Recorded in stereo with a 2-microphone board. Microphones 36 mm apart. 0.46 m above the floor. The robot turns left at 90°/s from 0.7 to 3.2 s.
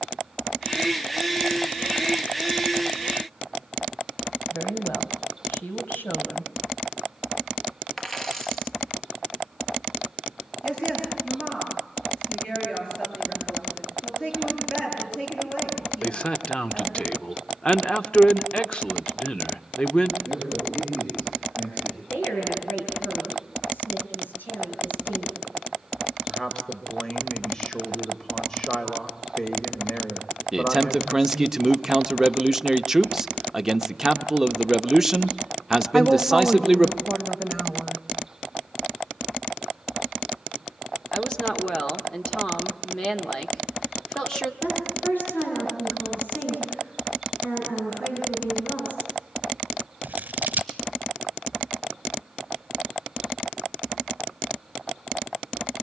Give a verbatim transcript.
Very well. She would show them. Yes, yes, Mama. Sigerion suddenly recollected. We'll take him to bed. We'll take it away. They yeah. sat down to table, and after an excellent dinner, they went... They are in a great hurry. Smith must tarry his doom. Perhaps the blame may be shouldered upon Shylock, Fagin, and Marion. The but attempt of Kerensky to move counter-revolutionary troops against the capital of the revolution has been decisively reported. Quarter of an hour. I was not well, and Tom, manlike, felt sure that's the first time I've been called safe, and I'm afraid it will be the last.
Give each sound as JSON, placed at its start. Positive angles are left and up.
{"t": 4.5, "sound": "a woman speaking", "side_deg": 65, "distance_m": 2.0}
{"t": 8.0, "sound": "a dropped coin", "side_deg": 5, "distance_m": 1.1}
{"t": 10.6, "sound": "a woman speaking", "side_deg": 25, "distance_m": 8.0}
{"t": 16.0, "sound": "a man speaking", "side_deg": 30, "distance_m": 0.8}
{"t": 20.3, "sound": "a man speaking", "side_deg": 35, "distance_m": 9.5}
{"t": 22.1, "sound": "a woman speaking", "side_deg": 65, "distance_m": 7.0}
{"t": 26.3, "sound": "a man speaking", "side_deg": 25, "distance_m": 1.7}
{"t": 30.5, "sound": "a man speaking", "side_deg": -10, "distance_m": 0.7}
{"t": 35.9, "sound": "a woman speaking", "side_deg": 20, "distance_m": 2.0}
{"t": 41.1, "sound": "a woman speaking", "side_deg": 20, "distance_m": 1.3}
{"t": 44.6, "sound": "a woman speaking", "side_deg": 60, "distance_m": 5.5}
{"t": 50.0, "sound": "scissors", "side_deg": -55, "distance_m": 1.1}